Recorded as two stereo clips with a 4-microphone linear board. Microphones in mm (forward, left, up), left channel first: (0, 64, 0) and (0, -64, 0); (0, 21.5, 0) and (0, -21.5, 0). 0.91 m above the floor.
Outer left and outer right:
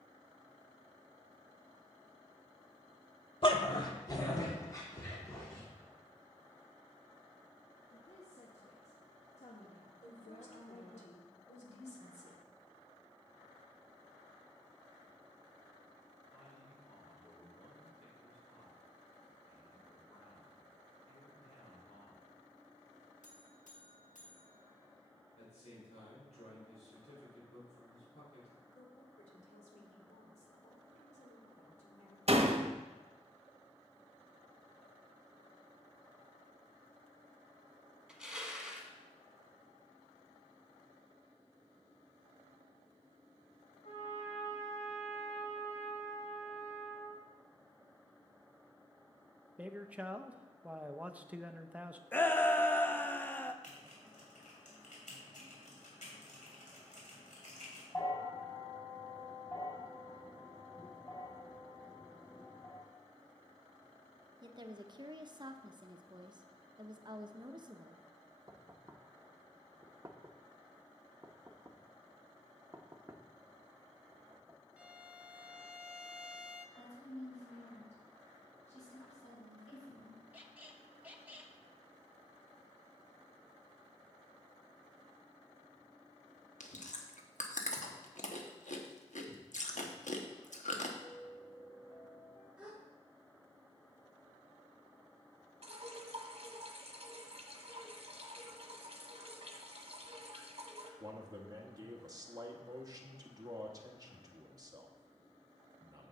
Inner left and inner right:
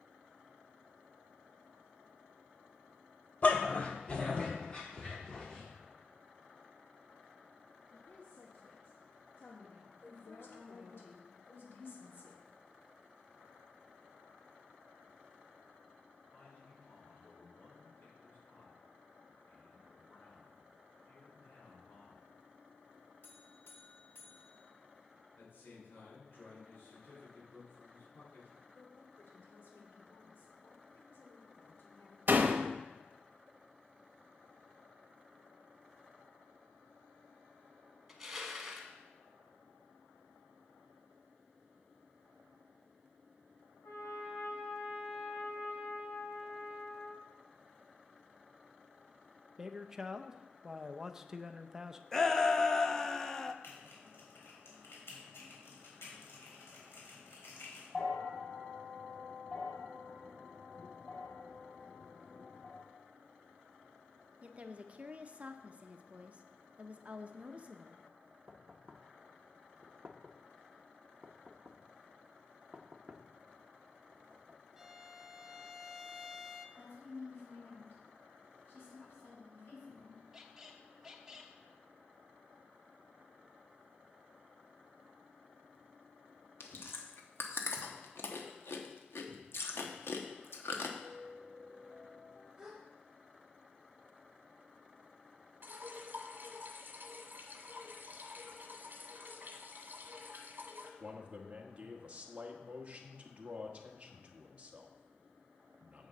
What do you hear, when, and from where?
3.4 s a dog barking: 45° left (ahead or behind), 0.9 m; by 5.6 s 25° left (ahead or behind), 4 m
7.9 s a woman speaking: 60° left (ahead or behind), 1.2 m
10.0 s a woman speaking: 65° left (ahead or behind), 2.5 m
16.3 s a man speaking: 60° left (ahead or behind), 3.5 m
23.2 s a buzzer: 80° left, 1.4 m
25.4 s a man speaking: 70° left (ahead or behind), 4.5 m
28.7 s a woman speaking: 70° left (ahead or behind), 2.5 m
32.3 s a door slam: 55° right (ahead or behind), 0.8 m
38.1 s crushing: 5° right (ahead or behind), 1.4 m
43.8 s a trumpet: 60° left (ahead or behind), 2.5 m
49.6 s a man speaking: 10° right (ahead or behind), 0.6 m
52.1 s a shout: 15° left (ahead or behind), 0.8 m
53.6 s typing on a keyboard: 85° left, 2.5 m
57.9 s a bell: 25° left (ahead or behind), 5 m
64.4 s a woman speaking: 35° right (ahead or behind), 0.6 m
68.5 s knocking: 20° right (ahead or behind), 0.7 m
74.8 s a violin: 10° right (ahead or behind), 0.6 m
76.8 s a woman speaking: 70° left (ahead or behind), 5 m
80.3 s a squeak: 15° right (ahead or behind), 0.8 m
86.6 s chewing: 80° left, 1.0 m
91.0 s a piano: 75° left (ahead or behind), 4.5 m
92.6 s a gasp: 10° right (ahead or behind), 1.9 m
95.6 s dripping: 55° right (ahead or behind), 1.2 m
101.0 s a man speaking: 30° right (ahead or behind), 1.2 m